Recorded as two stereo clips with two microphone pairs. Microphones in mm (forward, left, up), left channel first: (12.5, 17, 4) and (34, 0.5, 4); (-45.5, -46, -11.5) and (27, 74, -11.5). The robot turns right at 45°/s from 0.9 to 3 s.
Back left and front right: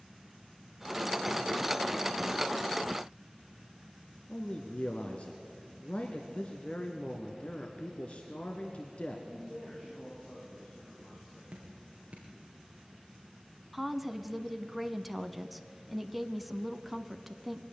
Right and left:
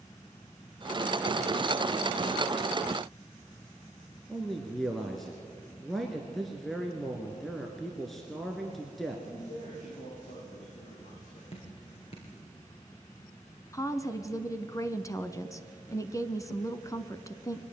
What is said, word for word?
Only realize it. Right at this very moment, there are people starving to death. Hans had exhibited great intelligence, and it gave me some little comfort to think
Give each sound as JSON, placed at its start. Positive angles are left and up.
{"t": 4.3, "sound": "a man speaking", "azimuth_deg": 150, "distance_m": 1.9}
{"t": 9.3, "sound": "a man speaking", "azimuth_deg": -150, "distance_m": 9.0}
{"t": 11.5, "sound": "dripping", "azimuth_deg": -75, "distance_m": 5.5}
{"t": 13.7, "sound": "a woman speaking", "azimuth_deg": -120, "distance_m": 1.2}